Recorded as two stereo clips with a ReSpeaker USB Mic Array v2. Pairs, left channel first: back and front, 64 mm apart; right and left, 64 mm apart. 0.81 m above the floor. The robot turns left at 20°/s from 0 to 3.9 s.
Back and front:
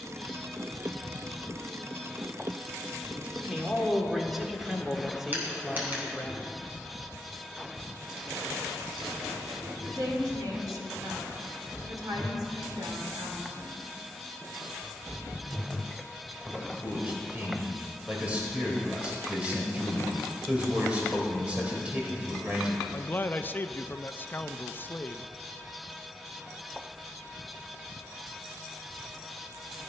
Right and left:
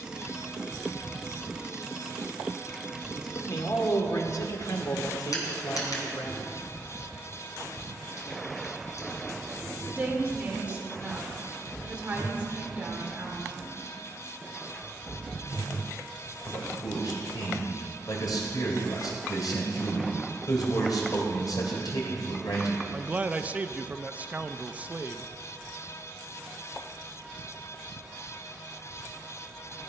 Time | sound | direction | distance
3.1 | a man speaking | 70° right | 1.9 m
5.3 | crushing | 60° right | 4 m
9.9 | a woman speaking | 20° left | 2 m
16.4 | a man speaking | 70° right | 3.5 m
22.9 | a man speaking | 145° left | 0.5 m